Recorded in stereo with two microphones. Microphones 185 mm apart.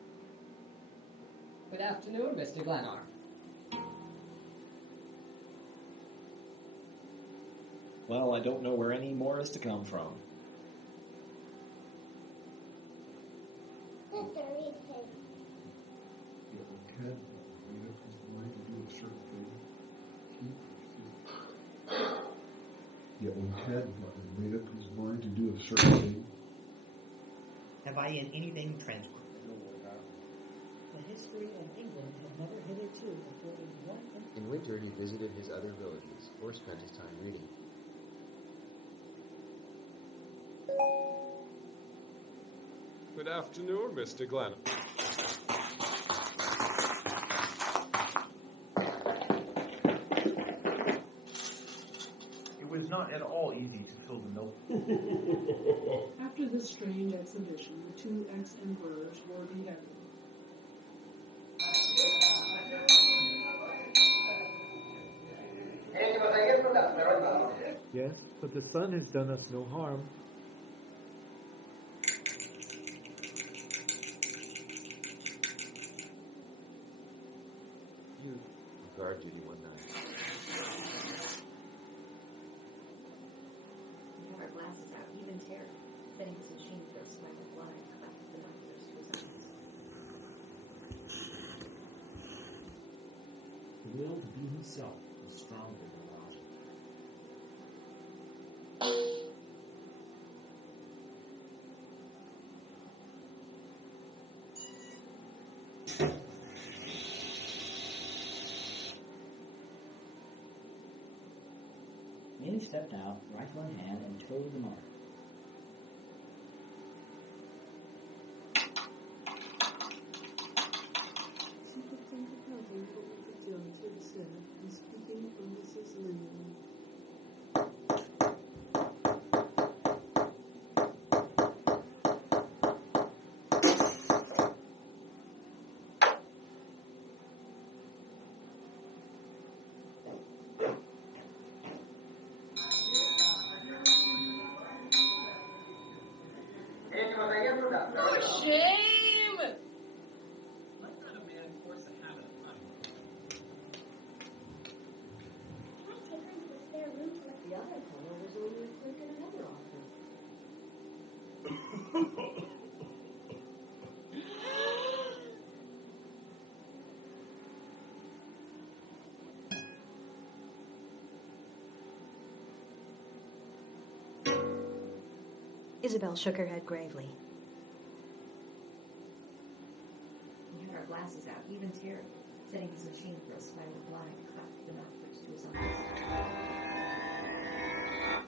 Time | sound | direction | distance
1.7 | a man speaking | 40° right (ahead or behind) | 2.5 m
3.7 | a piano | 35° right (ahead or behind) | 1.4 m
8.1 | a man speaking | 40° left (ahead or behind) | 1.6 m
14.1 | a child speaking | 50° left (ahead or behind) | 1.3 m
16.5 | a man speaking | 70° right (ahead or behind) | 3 m
21.2 | breathing | 5° right (ahead or behind) | 3.5 m
23.2 | a man speaking | 50° left (ahead or behind) | 2 m
25.8 | a gunshot | 70° right (ahead or behind) | 0.7 m
27.9 | a man speaking | 45° right (ahead or behind) | 1.5 m
29.3 | a man speaking | 15° left (ahead or behind) | 4.5 m
30.9 | a man speaking | 40° right (ahead or behind) | 1.9 m
34.4 | a man speaking | 25° left (ahead or behind) | 0.9 m
40.7 | a ringtone | 50° right (ahead or behind) | 1.6 m
43.2 | a man speaking | centre (ahead or behind) | 0.8 m
44.6 | running footsteps | 40° right (ahead or behind) | 2.5 m
51.3 | cutlery clinking | 30° left (ahead or behind) | 2.5 m
52.6 | a man speaking | 10° left (ahead or behind) | 2.5 m
54.7 | laughter | 35° left (ahead or behind) | 1.2 m
56.2 | a woman speaking | 30° right (ahead or behind) | 6.5 m
61.6 | a bell | 60° right (ahead or behind) | 1.5 m
67.9 | a man speaking | 10° right (ahead or behind) | 0.8 m
72.0 | a bell | 35° right (ahead or behind) | 1.8 m
78.2 | a man speaking | 25° right (ahead or behind) | 1.1 m
79.8 | tearing paper | 30° left (ahead or behind) | 4 m
84.2 | a woman speaking | 30° right (ahead or behind) | 5.5 m
89.1 | writing | 15° right (ahead or behind) | 1.0 m
93.8 | a man speaking | 20° right (ahead or behind) | 6.5 m
98.8 | a snare drum | 25° right (ahead or behind) | 1.0 m
104.5 | a squeak | 60° right (ahead or behind) | 2.5 m
105.9 | sawing | 75° right (ahead or behind) | 4 m
112.4 | a man speaking | 35° left (ahead or behind) | 3 m
118.5 | typing on a keyboard | 35° left (ahead or behind) | 2.5 m
121.6 | a woman speaking | 15° right (ahead or behind) | 1.1 m
127.5 | tapping | 35° left (ahead or behind) | 2.0 m
133.6 | breaking glass | 15° left (ahead or behind) | 4.5 m
136.0 | a clap | 65° left (ahead or behind) | 2 m
140.1 | a zipper | 35° right (ahead or behind) | 6.5 m
142.6 | a bell | 85° left | 1.0 m
148.0 | a shout | 25° left (ahead or behind) | 2.5 m
150.8 | a man speaking | 75° right (ahead or behind) | 5.5 m
152.8 | footsteps | 65° right (ahead or behind) | 1.0 m
155.8 | a woman speaking | 35° left (ahead or behind) | 2 m
157.4 | a woman speaking | 30° left (ahead or behind) | 5 m
161.4 | a cough | 15° right (ahead or behind) | 5.5 m
164.1 | a gasp | 40° left (ahead or behind) | 1.5 m
169.5 | a guitar | 50° left (ahead or behind) | 2 m
174.2 | a piano | 80° right | 4.5 m
175.8 | a woman speaking | 5° left (ahead or behind) | 0.9 m
180.5 | a woman speaking | 50° right (ahead or behind) | 4.5 m
185.5 | a chime | 85° right | 3 m